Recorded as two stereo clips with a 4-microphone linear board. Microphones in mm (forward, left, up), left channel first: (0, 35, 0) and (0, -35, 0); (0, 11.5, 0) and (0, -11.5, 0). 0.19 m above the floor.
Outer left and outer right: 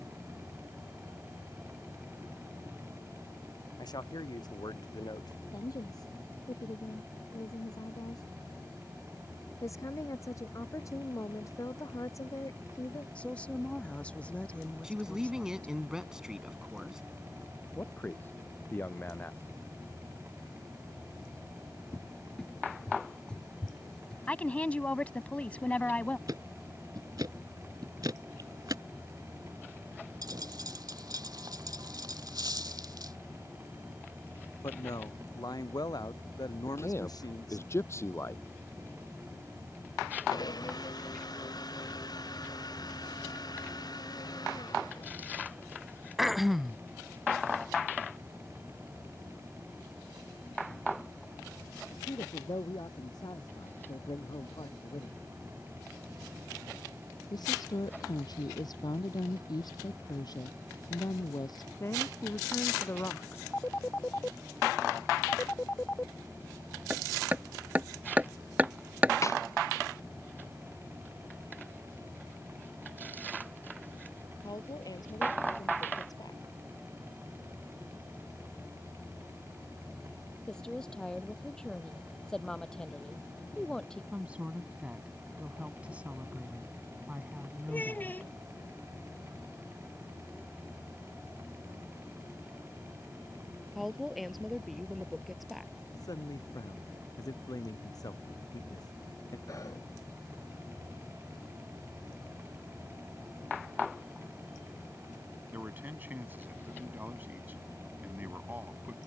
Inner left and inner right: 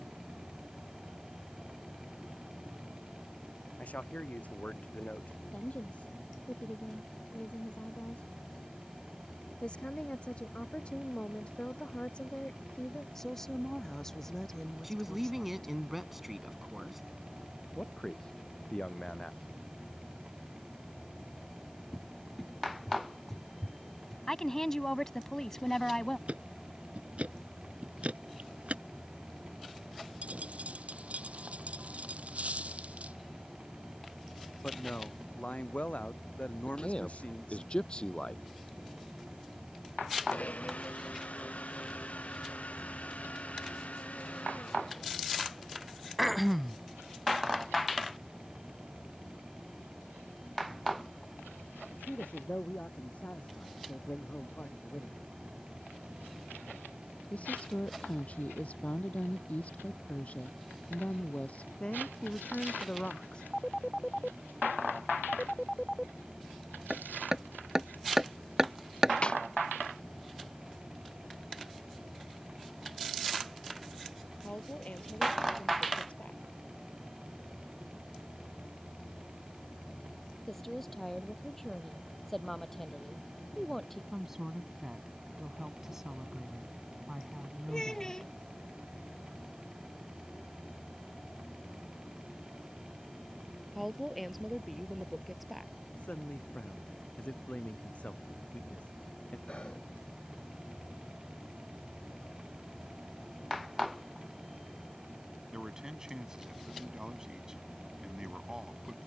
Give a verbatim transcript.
I shall hear you to word the note. Vengeance, repeated Ray, raising his eyebrows. His coming at such an opportune moment filled the hearts of their even... So Sir Marhaus was let in with... She was leaving it in Brett Street, of course. What priest? The young man asked. I can hand you over to the police whenever I will. But no, lying well out, that enormous Camp machine is gypsy-like. Treat us as though we ought to be satisfied if they bring home part of the widow. This historic county is founded on the east by Persia and on the west. Then he returned to the rock. Halsey answered the question with a kickback. Sister is tired with her journey, said Mama tenderly. We won't teach some sort of fete will help to celebrate it. I have no doubt. Halsey Ann's mother be when the book gets back. Suddenly frowned, as if blaming himself for his weakness. There were ten chances at fifty dollars each, and they were all quickly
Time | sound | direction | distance
3.8 | a man speaking | 85° left | ?
5.5 | a woman speaking | 65° left (ahead or behind) | ?
9.6 | a woman speaking | 50° left (ahead or behind) | ?
13.2 | a woman speaking | 20° left (ahead or behind) | ?
14.8 | a man speaking | 10° right (ahead or behind) | ?
17.8 | a man speaking | 30° left (ahead or behind) | ?
21.9 | a cupboard door | 10° left (ahead or behind) | ?
24.3 | a woman speaking | 20° left (ahead or behind) | ?
26.3 | ticking | 70° right (ahead or behind) | ?
30.2 | a dropped coin | 70° right (ahead or behind) | ?
34.6 | a man speaking | 65° left (ahead or behind) | ?
36.7 | a man speaking | 40° left (ahead or behind) | ?
40.3 | a blender | 70° left (ahead or behind) | ?
46.2 | throat clearing | centre (ahead or behind) | ?
51.9 | a man speaking | 75° left (ahead or behind) | ?
57.3 | a woman speaking | 75° left (ahead or behind) | ?
61.8 | a woman speaking | 40° left (ahead or behind) | ?
63.5 | a phone ringing | 30° left (ahead or behind) | ?
66.9 | hammering | 20° right (ahead or behind) | ?
69.2 | a snare drum | 45° left (ahead or behind) | ?
74.4 | a woman speaking | 65° left (ahead or behind) | ?
80.5 | a woman speaking | 10° left (ahead or behind) | ?
84.1 | a woman speaking | 20° right (ahead or behind) | ?
87.7 | a child speaking | 25° left (ahead or behind) | ?
93.8 | a woman speaking | centre (ahead or behind) | ?
95.9 | a man speaking | 60° left (ahead or behind) | ?
99.5 | whispering | 55° left (ahead or behind) | ?
105.5 | a man speaking | 30° right (ahead or behind) | ?